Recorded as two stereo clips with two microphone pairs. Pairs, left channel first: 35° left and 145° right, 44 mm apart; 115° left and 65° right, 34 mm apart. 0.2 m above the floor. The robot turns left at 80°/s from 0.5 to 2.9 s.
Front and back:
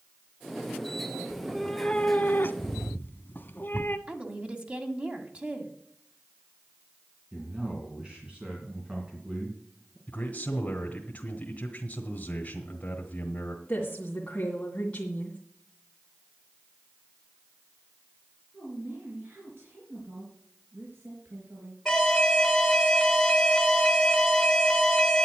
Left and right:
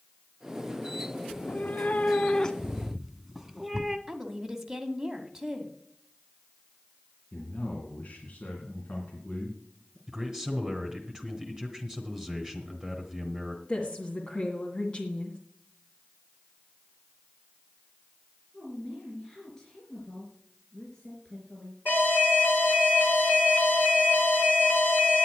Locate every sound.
1.3 s a cat meowing: 145° left, 0.9 m; by 4.0 s 20° left, 0.9 m
4.1 s a woman speaking: 130° right, 1.7 m
7.3 s a man speaking: 150° left, 2.5 m
10.1 s a man speaking: 20° left, 1.8 m
13.7 s a woman speaking: 80° left, 2 m
18.5 s a woman speaking: 170° right, 4 m
21.9 s an alarm: 115° left, 4.5 m